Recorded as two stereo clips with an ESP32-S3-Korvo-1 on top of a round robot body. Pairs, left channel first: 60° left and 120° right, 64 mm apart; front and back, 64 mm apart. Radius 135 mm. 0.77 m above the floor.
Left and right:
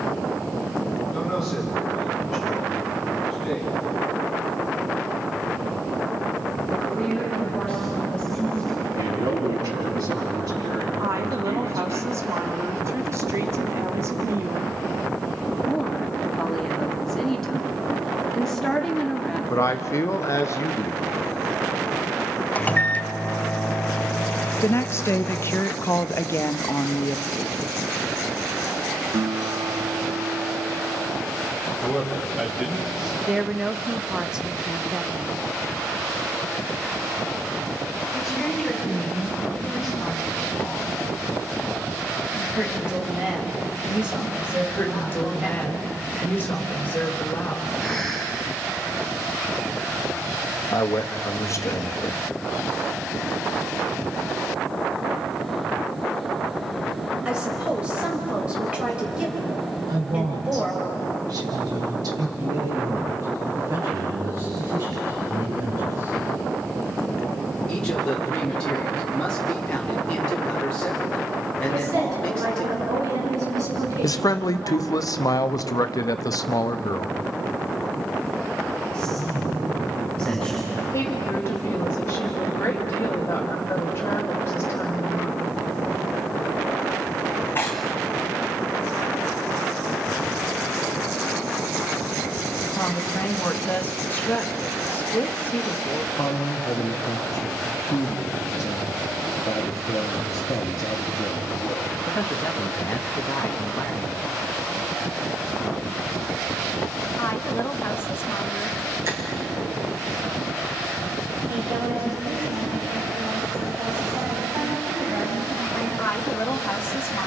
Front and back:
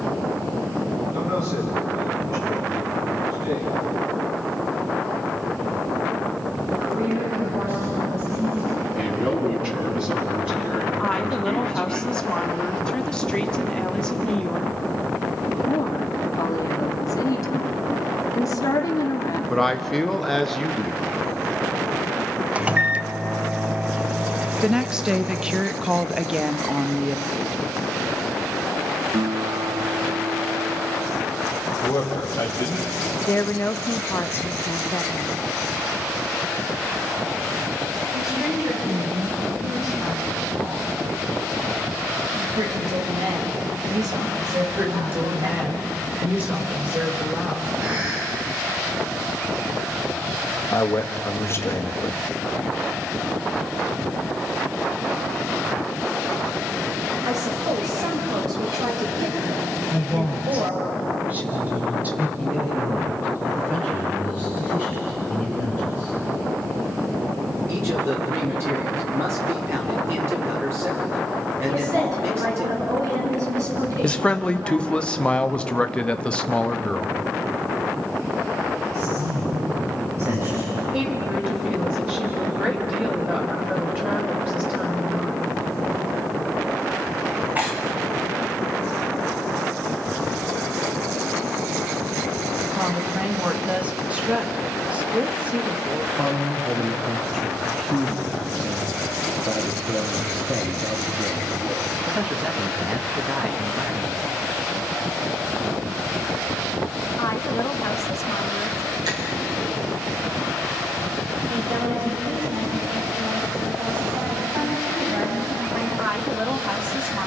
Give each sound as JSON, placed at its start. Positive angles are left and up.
{"t": 1.1, "sound": "a man speaking", "azimuth_deg": 150, "distance_m": 8.5}
{"t": 6.7, "sound": "a woman speaking", "azimuth_deg": 140, "distance_m": 9.5}
{"t": 8.8, "sound": "a man speaking", "azimuth_deg": -110, "distance_m": 7.5}
{"t": 11.0, "sound": "a woman speaking", "azimuth_deg": -75, "distance_m": 1.7}
{"t": 15.7, "sound": "a woman speaking", "azimuth_deg": -20, "distance_m": 2.0}
{"t": 19.5, "sound": "a man speaking", "azimuth_deg": 85, "distance_m": 1.3}
{"t": 22.6, "sound": "a microwave", "azimuth_deg": 120, "distance_m": 0.6}
{"t": 24.6, "sound": "a woman speaking", "azimuth_deg": 105, "distance_m": 0.8}
{"t": 29.1, "sound": "a guitar", "azimuth_deg": -150, "distance_m": 0.6}
{"t": 31.8, "sound": "a man speaking", "azimuth_deg": -40, "distance_m": 3.0}
{"t": 33.2, "sound": "a woman speaking", "azimuth_deg": -45, "distance_m": 0.7}
{"t": 38.1, "sound": "a woman speaking", "azimuth_deg": 150, "distance_m": 5.5}
{"t": 42.3, "sound": "a woman speaking", "azimuth_deg": 170, "distance_m": 4.5}
{"t": 44.5, "sound": "a woman speaking", "azimuth_deg": 125, "distance_m": 3.5}
{"t": 47.8, "sound": "a cough", "azimuth_deg": 145, "distance_m": 6.5}
{"t": 50.7, "sound": "a man speaking", "azimuth_deg": 40, "distance_m": 1.7}
{"t": 57.2, "sound": "a woman speaking", "azimuth_deg": 170, "distance_m": 4.0}
{"t": 59.9, "sound": "a woman speaking", "azimuth_deg": -115, "distance_m": 3.5}
{"t": 62.4, "sound": "a man speaking", "azimuth_deg": -120, "distance_m": 5.0}
{"t": 67.7, "sound": "a man speaking", "azimuth_deg": 135, "distance_m": 3.0}
{"t": 71.7, "sound": "a woman speaking", "azimuth_deg": -150, "distance_m": 8.5}
{"t": 74.0, "sound": "a man speaking", "azimuth_deg": 75, "distance_m": 1.0}
{"t": 78.9, "sound": "a man speaking", "azimuth_deg": 140, "distance_m": 9.0}
{"t": 80.9, "sound": "a woman speaking", "azimuth_deg": 115, "distance_m": 2.5}
{"t": 87.5, "sound": "tearing paper", "azimuth_deg": 110, "distance_m": 0.8}
{"t": 92.6, "sound": "a woman speaking", "azimuth_deg": 115, "distance_m": 1.7}
{"t": 96.1, "sound": "a man speaking", "azimuth_deg": 105, "distance_m": 1.6}
{"t": 102.1, "sound": "a man speaking", "azimuth_deg": 115, "distance_m": 1.4}
{"t": 107.2, "sound": "a woman speaking", "azimuth_deg": 20, "distance_m": 1.6}
{"t": 109.0, "sound": "a finger snap", "azimuth_deg": -165, "distance_m": 5.5}
{"t": 111.5, "sound": "a woman speaking", "azimuth_deg": -165, "distance_m": 5.0}
{"t": 116.0, "sound": "a woman speaking", "azimuth_deg": 115, "distance_m": 2.5}